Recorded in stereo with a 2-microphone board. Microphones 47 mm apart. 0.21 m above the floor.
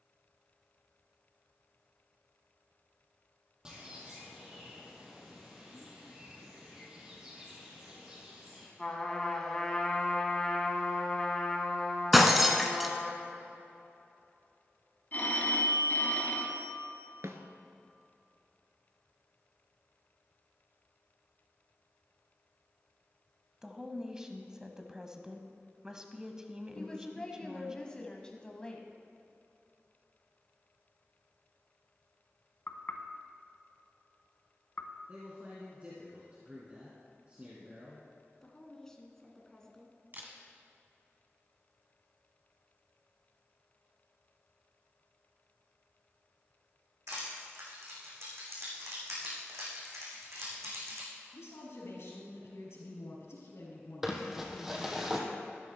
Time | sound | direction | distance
3.6 | a bird | 15° right (ahead or behind) | 3.5 m
8.8 | a trumpet | 15° left (ahead or behind) | 1.9 m
12.1 | breaking glass | 5° right (ahead or behind) | 1.1 m
15.1 | a phone ringing | 40° left (ahead or behind) | 1.2 m
17.2 | a snare drum | 75° right (ahead or behind) | 1.0 m
23.6 | a woman speaking | 15° right (ahead or behind) | 1.0 m
26.8 | a woman speaking | 15° left (ahead or behind) | 1.2 m
32.7 | knocking | 45° left (ahead or behind) | 1.0 m
35.1 | a man speaking | 30° right (ahead or behind) | 2 m
38.4 | a woman speaking | 10° left (ahead or behind) | 1.8 m
40.1 | a camera shutter | 45° right (ahead or behind) | 1.7 m
47.1 | crushing | 75° right (ahead or behind) | 5 m
51.3 | a woman speaking | 70° left (ahead or behind) | 5 m
54.0 | crumpling | 10° right (ahead or behind) | 1.8 m